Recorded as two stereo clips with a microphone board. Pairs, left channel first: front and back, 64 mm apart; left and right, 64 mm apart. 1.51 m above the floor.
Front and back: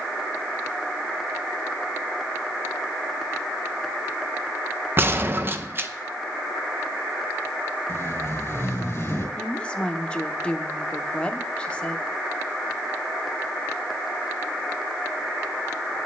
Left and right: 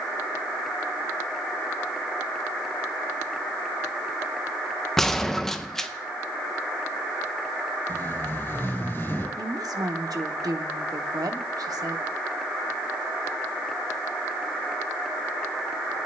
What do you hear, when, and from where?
5.0 s a gunshot: 170° left, 0.7 m
7.9 s tape being pulled: 40° left, 4 m
9.4 s a woman speaking: 70° right, 1.0 m